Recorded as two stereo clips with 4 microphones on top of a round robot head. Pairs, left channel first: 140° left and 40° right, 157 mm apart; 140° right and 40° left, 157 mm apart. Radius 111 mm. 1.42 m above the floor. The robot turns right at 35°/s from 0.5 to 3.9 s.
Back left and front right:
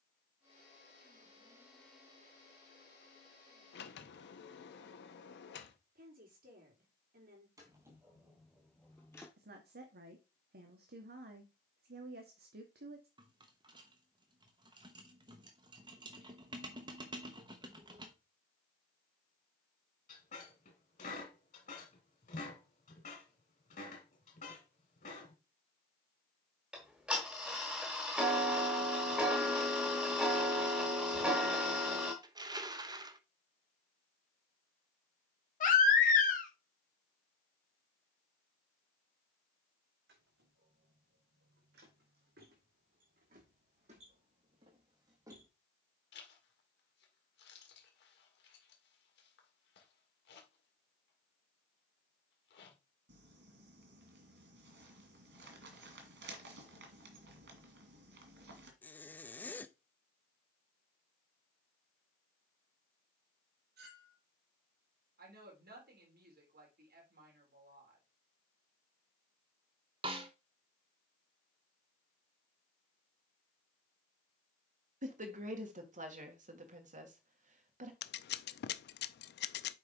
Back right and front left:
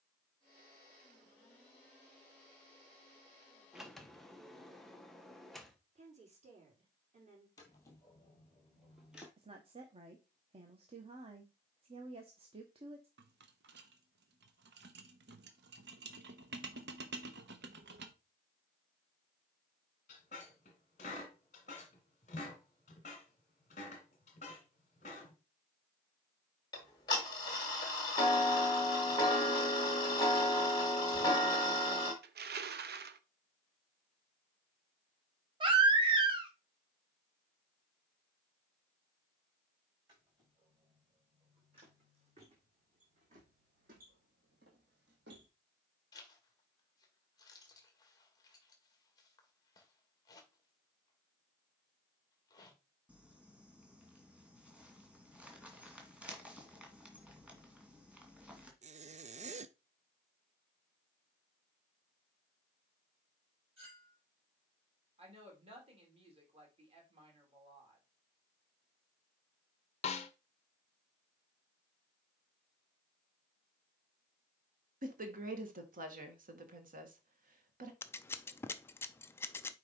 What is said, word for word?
Pansy stared, and then... It's not set right. Panel's too high. See how he has to stoop to it? I know of nothing in music like the F minor ballade. "With the greatest of pleasure," said the princess, "but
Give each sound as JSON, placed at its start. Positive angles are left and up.
{"t": 3.7, "sound": "a sliding door", "azimuth_deg": 125, "distance_m": 0.8}
{"t": 6.0, "sound": "a woman speaking", "azimuth_deg": -10, "distance_m": 4.0}
{"t": 7.6, "sound": "footsteps", "azimuth_deg": -90, "distance_m": 1.5}
{"t": 9.4, "sound": "a woman speaking", "azimuth_deg": -15, "distance_m": 1.1}
{"t": 13.2, "sound": "a rattle", "azimuth_deg": 25, "distance_m": 0.9}
{"t": 20.1, "sound": "a squeak", "azimuth_deg": 180, "distance_m": 1.7}
{"t": 26.7, "sound": "ticking", "azimuth_deg": -120, "distance_m": 1.1}
{"t": 32.2, "sound": "crushing", "azimuth_deg": 25, "distance_m": 0.8}
{"t": 35.6, "sound": "a baby crying", "azimuth_deg": 100, "distance_m": 1.3}
{"t": 40.1, "sound": "footsteps", "azimuth_deg": -25, "distance_m": 4.5}
{"t": 46.1, "sound": "a zipper", "azimuth_deg": 150, "distance_m": 1.7}
{"t": 53.1, "sound": "crumpling", "azimuth_deg": -45, "distance_m": 2.0}
{"t": 58.8, "sound": "a zipper", "azimuth_deg": 65, "distance_m": 0.6}
{"t": 63.8, "sound": "a clink", "azimuth_deg": -15, "distance_m": 4.0}
{"t": 65.2, "sound": "a woman speaking", "azimuth_deg": -15, "distance_m": 3.0}
{"t": 70.0, "sound": "a snare drum", "azimuth_deg": -95, "distance_m": 0.6}
{"t": 75.0, "sound": "a woman speaking", "azimuth_deg": 5, "distance_m": 1.5}
{"t": 78.0, "sound": "scissors", "azimuth_deg": 145, "distance_m": 0.5}